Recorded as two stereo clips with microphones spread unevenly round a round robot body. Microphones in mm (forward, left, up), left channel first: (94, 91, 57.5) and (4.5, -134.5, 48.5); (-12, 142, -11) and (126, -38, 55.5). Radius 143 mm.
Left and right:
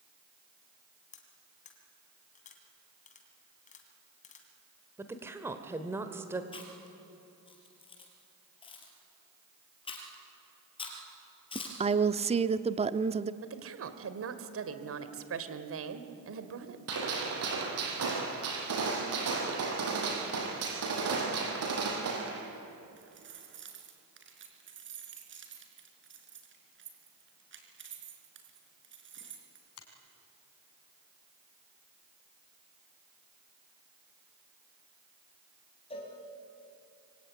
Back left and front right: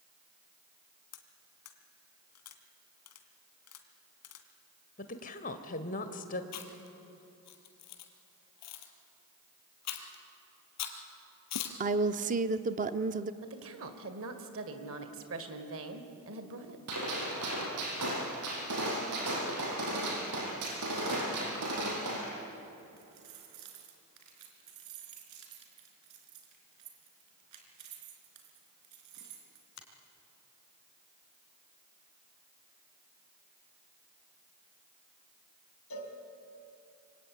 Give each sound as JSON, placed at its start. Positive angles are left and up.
{"t": 1.1, "sound": "cutlery clinking", "azimuth_deg": 130, "distance_m": 2.0}
{"t": 5.0, "sound": "a woman speaking", "azimuth_deg": 170, "distance_m": 1.8}
{"t": 6.5, "sound": "chewing", "azimuth_deg": 140, "distance_m": 3.0}
{"t": 11.8, "sound": "a woman speaking", "azimuth_deg": -105, "distance_m": 0.8}
{"t": 13.4, "sound": "a woman speaking", "azimuth_deg": -100, "distance_m": 2.0}
{"t": 16.9, "sound": "a gunshot", "azimuth_deg": -90, "distance_m": 6.5}
{"t": 23.0, "sound": "keys jangling", "azimuth_deg": -70, "distance_m": 4.0}
{"t": 29.8, "sound": "a finger snap", "azimuth_deg": 100, "distance_m": 4.0}
{"t": 35.9, "sound": "a cowbell", "azimuth_deg": 140, "distance_m": 3.5}